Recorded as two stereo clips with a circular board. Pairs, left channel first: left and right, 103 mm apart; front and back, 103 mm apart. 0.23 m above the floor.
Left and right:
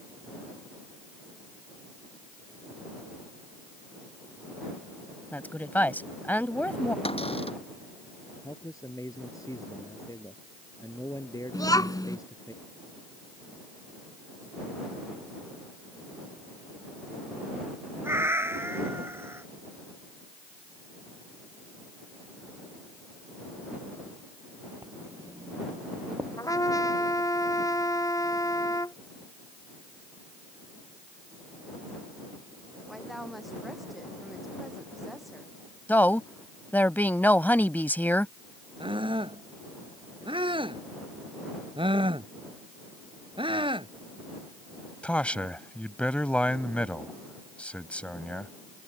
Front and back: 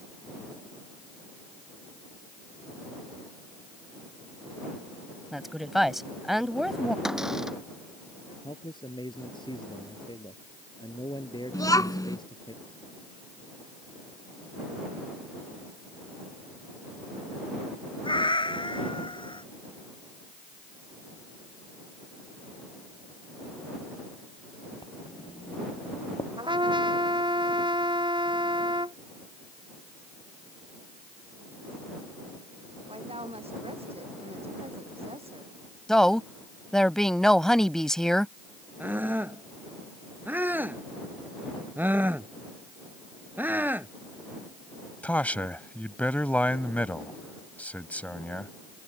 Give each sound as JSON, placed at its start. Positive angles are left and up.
{"t": 5.3, "sound": "a woman speaking", "azimuth_deg": 100}
{"t": 7.0, "sound": "a cupboard door", "azimuth_deg": 95}
{"t": 8.4, "sound": "a man speaking", "azimuth_deg": 40}
{"t": 11.5, "sound": "a child speaking", "azimuth_deg": 45}
{"t": 18.0, "sound": "a cat meowing", "azimuth_deg": -25}
{"t": 24.8, "sound": "writing", "azimuth_deg": -30}
{"t": 26.4, "sound": "a trumpet", "azimuth_deg": 145}
{"t": 32.9, "sound": "a woman speaking", "azimuth_deg": 180}
{"t": 35.9, "sound": "a woman speaking", "azimuth_deg": 75}
{"t": 38.8, "sound": "a scream", "azimuth_deg": -110}
{"t": 45.0, "sound": "a man speaking", "azimuth_deg": 40}